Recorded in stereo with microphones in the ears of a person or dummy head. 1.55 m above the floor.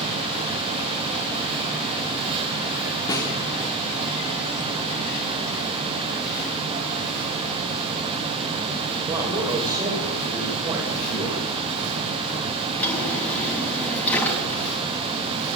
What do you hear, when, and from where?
3.1 s a snare drum: 20° left (ahead or behind), 3.5 m
9.1 s a man speaking: 20° right (ahead or behind), 7 m
12.8 s a drawer: 10° left (ahead or behind), 6 m